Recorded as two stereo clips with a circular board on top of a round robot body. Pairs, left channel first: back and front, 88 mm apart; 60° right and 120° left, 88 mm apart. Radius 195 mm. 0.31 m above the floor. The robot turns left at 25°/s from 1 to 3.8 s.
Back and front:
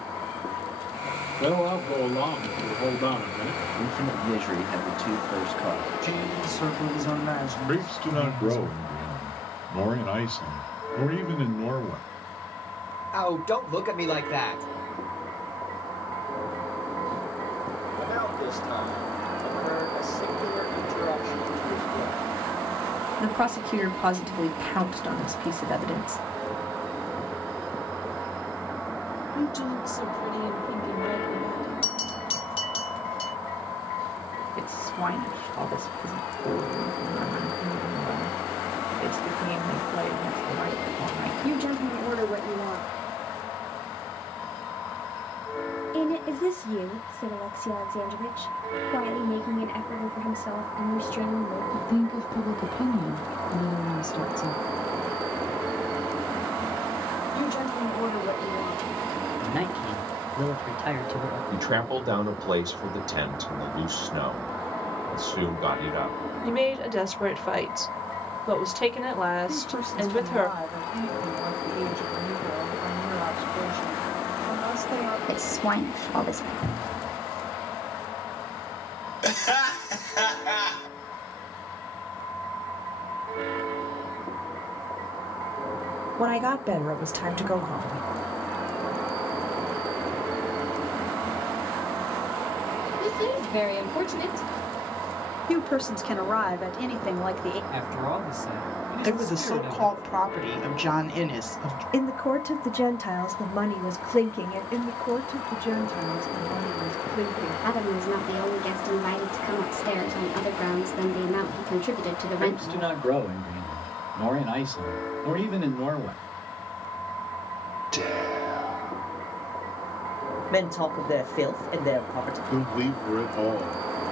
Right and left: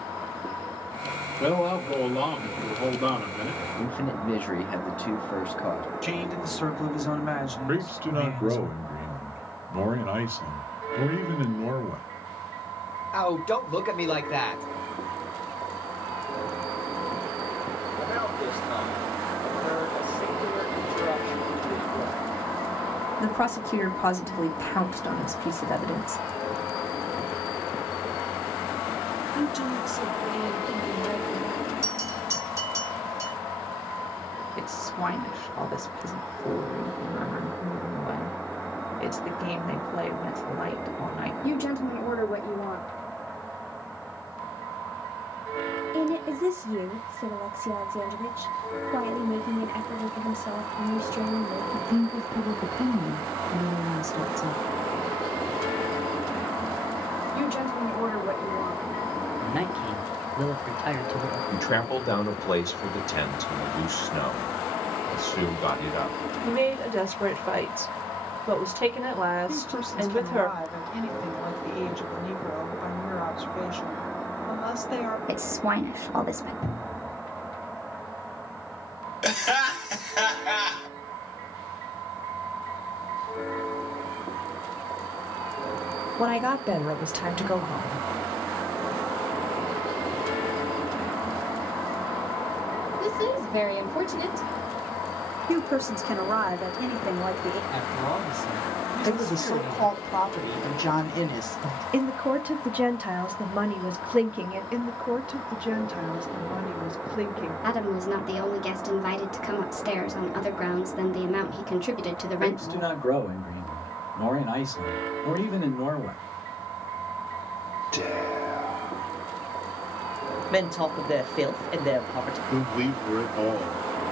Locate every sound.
1.4 s a man speaking: 125° right, 1.1 m; by 3.6 s straight behind, 1.1 m
3.6 s a man speaking: 100° right, 0.9 m; by 5.9 s 105° right, 0.9 m
6.0 s a man speaking: 145° right, 1.4 m
7.7 s a man speaking: 120° left, 1.0 m
13.1 s a man speaking: 125° right, 1.1 m
18.0 s a man speaking: 175° right, 1.4 m
23.2 s a woman speaking: 60° right, 1.3 m
29.4 s a woman speaking: 155° right, 2.0 m
31.8 s a bell: 175° left, 0.9 m
34.6 s a woman speaking: 140° right, 1.2 m
41.4 s a woman speaking: 40° right, 1.5 m
45.9 s a woman speaking: 145° left, 0.9 m
51.7 s a woman speaking: 165° left, 1.5 m
57.3 s a woman speaking: 170° right, 1.5 m
59.4 s a man speaking: 60° left, 0.9 m
61.5 s a man speaking: 20° right, 1.2 m
66.5 s a woman speaking: 80° left, 1.1 m
69.5 s a woman speaking: 35° left, 1.7 m
75.3 s a woman speaking: 160° left, 1.0 m
76.6 s a cupboard door: 165° left, 1.5 m
79.2 s laughter: 155° right, 1.8 m
86.2 s a woman speaking: 50° left, 1.0 m
93.0 s a woman speaking: 160° left, 1.8 m
95.5 s a woman speaking: 110° left, 0.9 m
97.7 s a man speaking: 30° right, 1.5 m
99.0 s a woman speaking: 85° right, 1.2 m
101.9 s a woman speaking: 170° left, 0.9 m
104.7 s a woman speaking: straight behind, 0.9 m
107.6 s a woman speaking: 160° right, 1.1 m
112.4 s a man speaking: 65° right, 1.7 m
117.9 s whispering: 80° left, 1.6 m
120.5 s a man speaking: 165° right, 0.9 m
122.5 s a man speaking: 175° right, 1.3 m